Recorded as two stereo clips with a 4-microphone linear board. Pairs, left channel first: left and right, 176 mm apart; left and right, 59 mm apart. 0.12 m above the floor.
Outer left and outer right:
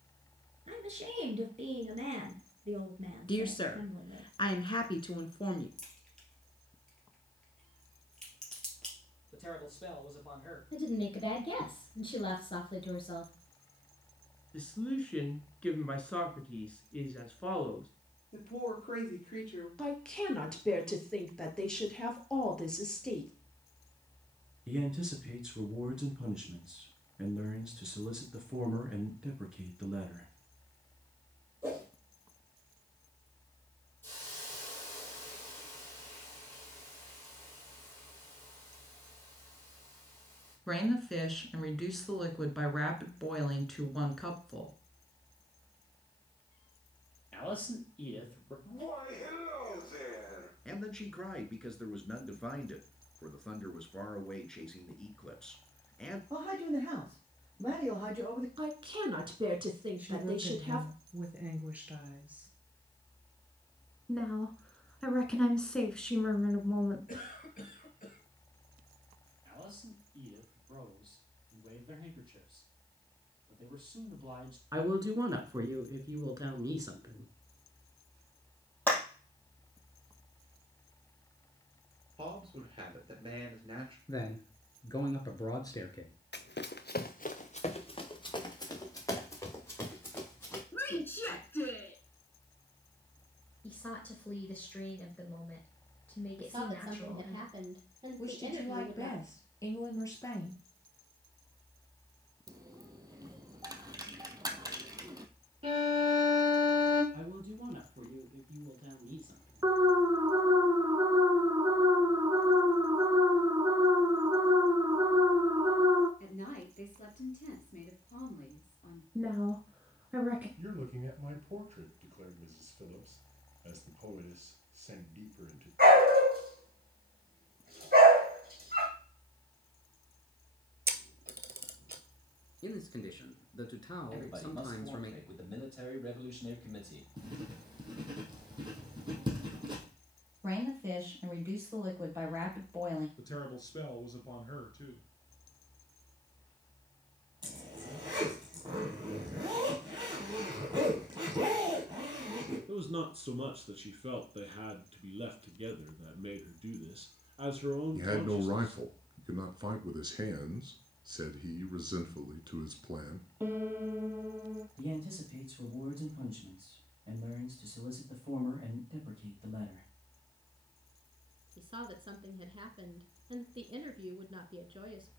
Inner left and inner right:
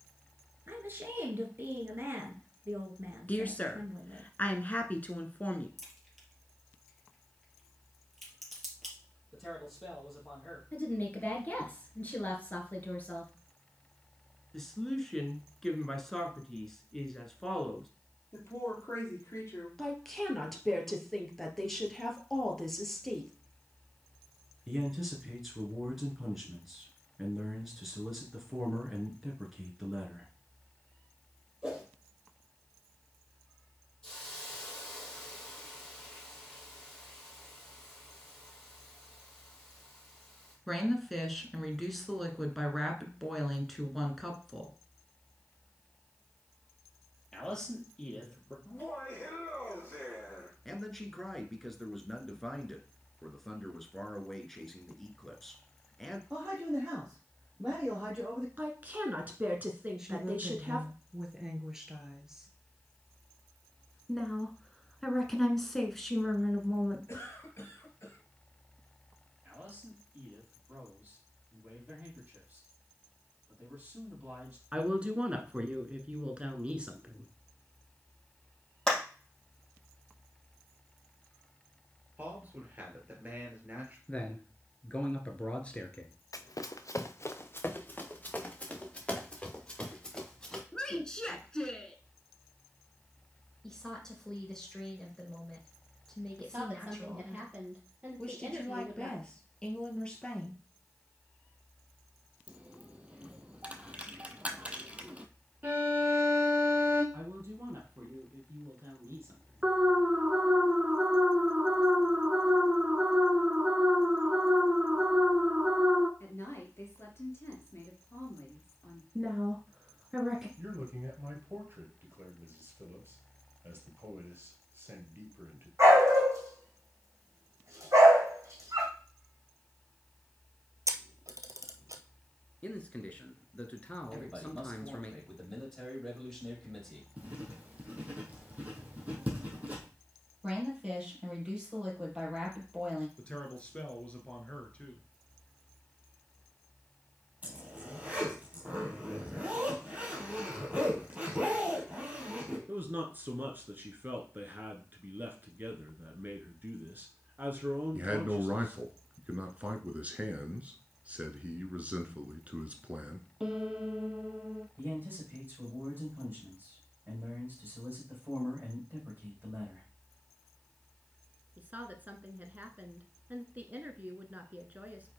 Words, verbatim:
I'm ashamed of being a man, the old man Dear said. Sir, I am happy to inform you. The terrible spell was upon her. I didn't make a bad guess, and she laughed softly to herself. The solution given by Socrates is as follows. The poor crazy creature. I cannot bear to think that they should have all this estate. He anticipates rewards and punishments, and learns to solicit the former and deprecate the latter. Drain the fish and reduce the liquid by rapid boiling to one cupful. Alice and Edith were... Why, hello there! And then she cried because there was none to find it, for the thunder was far away chasing the eclipse. And... I'll hide you in the house. Laddie will hide you over the... I cannot bear to think she that they should have... with anguished eyes. Now, I reckon I'm safe, she murmured a moment. Alice and Edith rose and waved their handkerchiefs, but they were soon obliged... I will do one up for you if you will tell me something. Hobbes would have it that man is natural. Then, going up a broad staircase. Rejected! He sought to flee the strain of the moment, to make it seem natural. Had happened. And which did you like best, England or Spain? I will do one up for you if you will tell me something. At night, they slept in tents made of palm leaves on... Now, I reckon... You're looking at my portrait, declared Missus Phillips, as the poetess sank deeper into... In this condition, the Total Everybody sometimes must coordinate remain... with the Military Revolutionary Committee. Drain the fish and reduce the liquid by rapid boiling. The terrible spell was upon her, too. It was not so much that she felt they had to be left together that made her do this, as her own... He had no rifle. He could not fight with his hands, said he resentfully to his plan. He anticipates rewards and punishments, and learns to solicit the former and deprecate the latter. He saw that something had happened, and the interview would not be a joyous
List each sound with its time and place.
0.7 s a woman speaking: 40° right (ahead or behind), 2 m
3.3 s a woman speaking: 30° left (ahead or behind), 1.1 m
5.8 s a crack: 5° left (ahead or behind), 3 m
9.3 s a man speaking: centre (ahead or behind), 3 m
10.7 s a woman speaking: 30° left (ahead or behind), 2.5 m
14.5 s a man speaking: 5° left (ahead or behind), 1.4 m
18.3 s a woman speaking: 45° left (ahead or behind), 3 m
19.8 s a woman speaking: 5° left (ahead or behind), 2 m
24.7 s a man speaking: 5° right (ahead or behind), 2.0 m
31.6 s a whoosh: 15° right (ahead or behind), 3.5 m
34.0 s a hiss: 10° left (ahead or behind), 4 m
40.7 s a woman speaking: centre (ahead or behind), 1.6 m
47.3 s a man speaking: 10° left (ahead or behind), 3 m
48.6 s laughter: 30° left (ahead or behind), 3.5 m
50.6 s a man speaking: 5° left (ahead or behind), 1.5 m
56.3 s a man speaking: 15° right (ahead or behind), 3 m
58.6 s a woman speaking: 30° right (ahead or behind), 1.2 m
60.0 s a woman speaking: 10° right (ahead or behind), 1.9 m
64.1 s a woman speaking: 5° left (ahead or behind), 1.4 m
67.1 s a cough: 50° left (ahead or behind), 3 m
69.5 s a man speaking: 25° right (ahead or behind), 5 m
74.7 s a woman speaking: 20° right (ahead or behind), 1.3 m
78.9 s a clap: 10° left (ahead or behind), 3.5 m
82.2 s a man speaking: 30° right (ahead or behind), 2.5 m
84.1 s a man speaking: 20° left (ahead or behind), 1.8 m
86.3 s running footsteps: 80° left, 0.9 m; by 90.6 s 10° left (ahead or behind), 4 m
90.7 s a woman speaking: 15° left (ahead or behind), 1.2 m
93.6 s a woman speaking: 5° left (ahead or behind), 5 m
96.4 s a woman speaking: 25° right (ahead or behind), 3 m
98.2 s a woman speaking: 20° left (ahead or behind), 2 m
102.5 s a dropped coin: 20° right (ahead or behind), 0.8 m
105.6 s a violin: 35° right (ahead or behind), 4 m
107.1 s a woman speaking: 50° right (ahead or behind), 3.5 m
109.6 s an alarm: 20° right (ahead or behind), 0.8 m
116.2 s a woman speaking: 45° left (ahead or behind), 2.5 m
119.2 s a woman speaking: 10° right (ahead or behind), 1.3 m
120.6 s a man speaking: 40° right (ahead or behind), 2.5 m
125.8 s a dog barking: 60° right (ahead or behind), 3 m
130.9 s a camera shutter: 65° right (ahead or behind), 0.9 m
132.6 s a man speaking: 25° left (ahead or behind), 1.3 m
134.1 s a man speaking: 5° left (ahead or behind), 4.5 m
137.2 s writing: 25° right (ahead or behind), 2.5 m
140.4 s a woman speaking: 15° right (ahead or behind), 4 m
143.2 s a man speaking: 20° left (ahead or behind), 1.7 m
147.4 s a zipper: 25° right (ahead or behind), 3 m
152.7 s a man speaking: 35° right (ahead or behind), 1.3 m
157.9 s a man speaking: 25° right (ahead or behind), 1.2 m
163.4 s a piano: 15° right (ahead or behind), 0.7 m
164.8 s a man speaking: 35° right (ahead or behind), 5 m
171.6 s a woman speaking: 30° right (ahead or behind), 1.2 m